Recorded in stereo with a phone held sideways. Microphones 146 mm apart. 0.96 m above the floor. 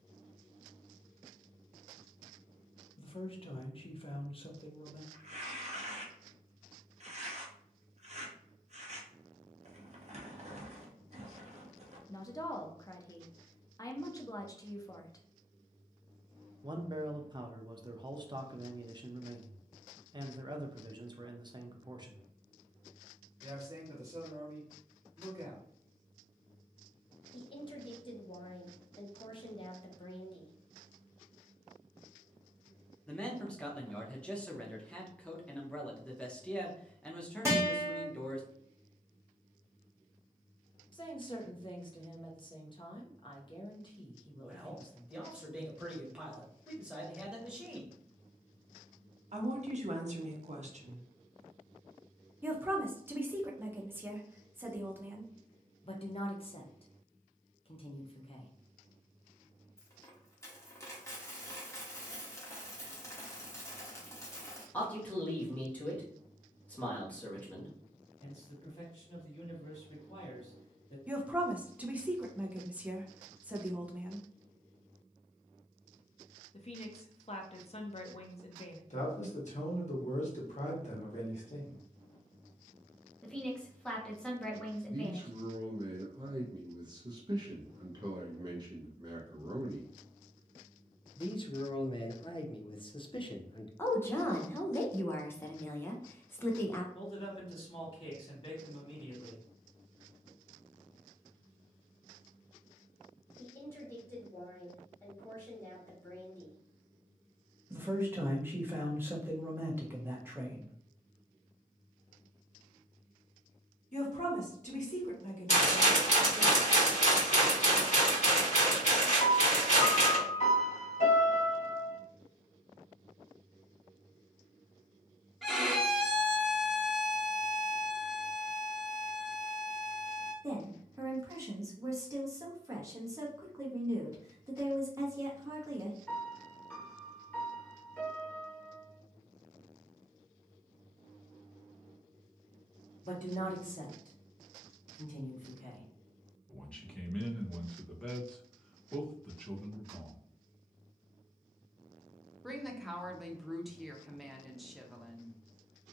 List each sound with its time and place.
3.0 s a man speaking: 40° left (ahead or behind), 0.6 m
5.1 s tearing paper: 50° right (ahead or behind), 0.6 m
12.1 s a woman speaking: 25° left (ahead or behind), 0.5 m
16.6 s a man speaking: 30° right (ahead or behind), 0.5 m
23.4 s a man speaking: 25° right (ahead or behind), 1.5 m
27.3 s a woman speaking: 35° left (ahead or behind), 0.7 m
33.1 s a man speaking: 10° left (ahead or behind), 0.6 m
37.5 s a guitar: 20° right (ahead or behind), 1.3 m
40.9 s a woman speaking: 35° left (ahead or behind), 0.8 m
44.4 s a man speaking: 5° right (ahead or behind), 1.0 m
49.3 s a woman speaking: 50° right (ahead or behind), 0.7 m
52.4 s a woman speaking: 15° right (ahead or behind), 0.6 m
55.8 s a woman speaking: 40° left (ahead or behind), 0.7 m
59.8 s a dropped coin: 20° left (ahead or behind), 0.9 m
64.7 s a man speaking: 10° left (ahead or behind), 1.3 m
68.2 s a man speaking: 45° left (ahead or behind), 1.7 m
71.1 s a woman speaking: 10° right (ahead or behind), 0.6 m
76.5 s a woman speaking: 45° left (ahead or behind), 0.6 m
78.9 s a man speaking: 55° left (ahead or behind), 1.2 m
83.2 s a woman speaking: 5° left (ahead or behind), 0.8 m
84.9 s a man speaking: 30° right (ahead or behind), 0.6 m
91.2 s a man speaking: 35° left (ahead or behind), 0.5 m
93.8 s a woman speaking: 15° left (ahead or behind), 0.5 m
96.9 s a man speaking: 45° left (ahead or behind), 1.5 m
103.4 s a woman speaking: 15° left (ahead or behind), 1.1 m
107.7 s a man speaking: 15° right (ahead or behind), 0.9 m
113.9 s a woman speaking: 55° left (ahead or behind), 1.3 m
115.5 s a rattle: 55° left (ahead or behind), 1.4 m
119.2 s a piano: 50° left (ahead or behind), 1.7 m
125.4 s a violin: centre (ahead or behind), 0.7 m
130.4 s a woman speaking: 20° right (ahead or behind), 0.8 m
136.1 s a piano: 10° left (ahead or behind), 0.8 m
143.0 s a woman speaking: 60° left (ahead or behind), 1.2 m
146.5 s a man speaking: 10° left (ahead or behind), 0.7 m
152.4 s a woman speaking: centre (ahead or behind), 0.6 m